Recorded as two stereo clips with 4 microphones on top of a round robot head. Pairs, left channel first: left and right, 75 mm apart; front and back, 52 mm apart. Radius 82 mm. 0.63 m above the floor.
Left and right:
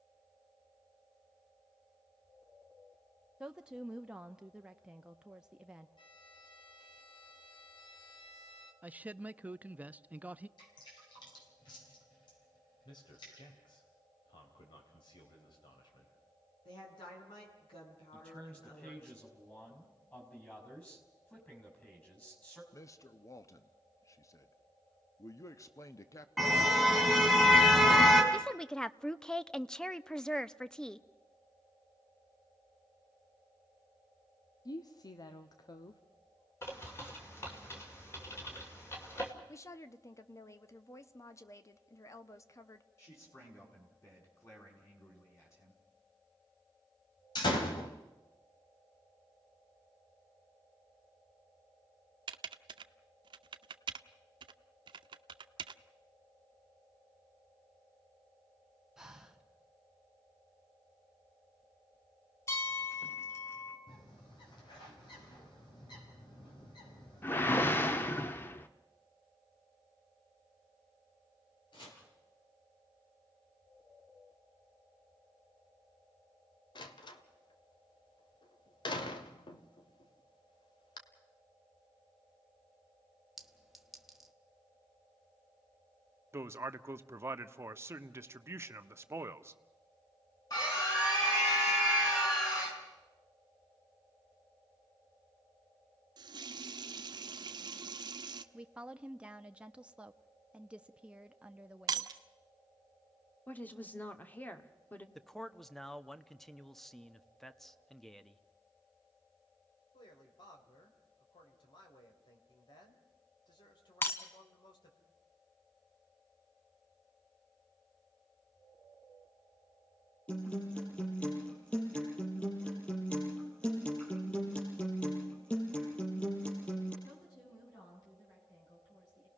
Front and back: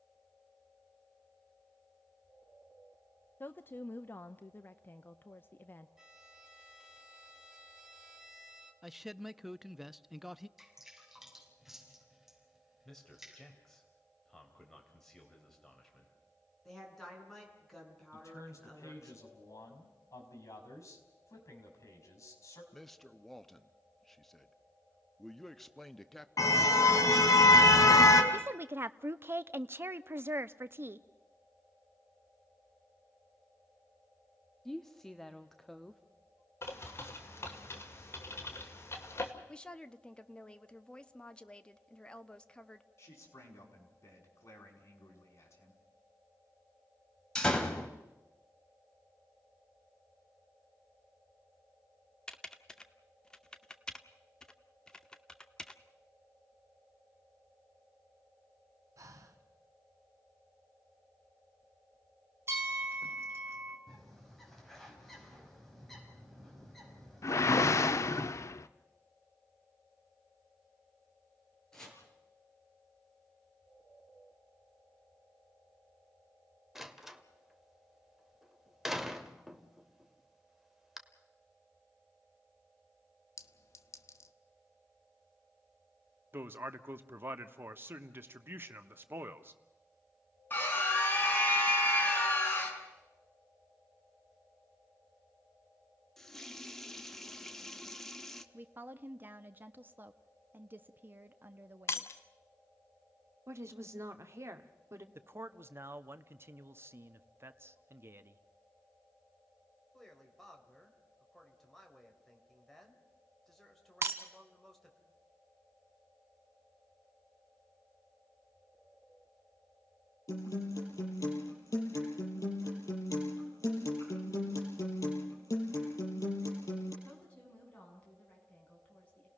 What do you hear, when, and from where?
3.4 s a woman speaking: 15° right, 0.7 m
6.0 s a violin: 100° left, 2.5 m
8.8 s a man speaking: 100° right, 0.6 m
10.6 s dripping: 95° left, 6.5 m
12.8 s a man speaking: 85° left, 3 m
16.6 s a woman speaking: 85° left, 7.5 m
18.1 s a man speaking: 20° left, 5 m
22.7 s a man speaking: 85° left, 1.0 m
26.4 s a car horn: 5° left, 3 m
28.3 s a woman speaking: 170° left, 0.8 m
34.6 s a woman speaking: 85° left, 1.0 m
36.6 s a bird: 35° left, 2.5 m
39.5 s a woman speaking: 65° left, 1.1 m
43.0 s a man speaking: 35° left, 5.5 m
47.4 s a door slam: 75° left, 3 m
52.3 s typing on a keyboard: 80° right, 0.5 m
59.0 s breathing: 175° right, 1.5 m
62.5 s a bell: 140° left, 4 m
63.9 s a bird: 85° left, 5.5 m
67.2 s a whoosh: 25° left, 0.7 m
71.7 s chopping: 80° left, 5.5 m
76.8 s a door slam: 95° left, 1.6 m
83.4 s a clink: straight ahead, 1.1 m
86.3 s a man speaking: 140° right, 1.1 m
90.5 s a scream: 50° left, 6 m
96.2 s a running tap: 85° right, 0.8 m
98.5 s a woman speaking: 160° right, 0.7 m
101.9 s breaking glass: 45° right, 0.5 m
103.5 s a woman speaking: 155° left, 1.5 m
105.2 s a man speaking: 175° left, 1.0 m
109.9 s a man speaking: 85° left, 3.5 m
114.0 s breaking glass: 150° left, 0.8 m
120.3 s a guitar: 15° left, 5.5 m
127.0 s a woman speaking: 65° left, 7 m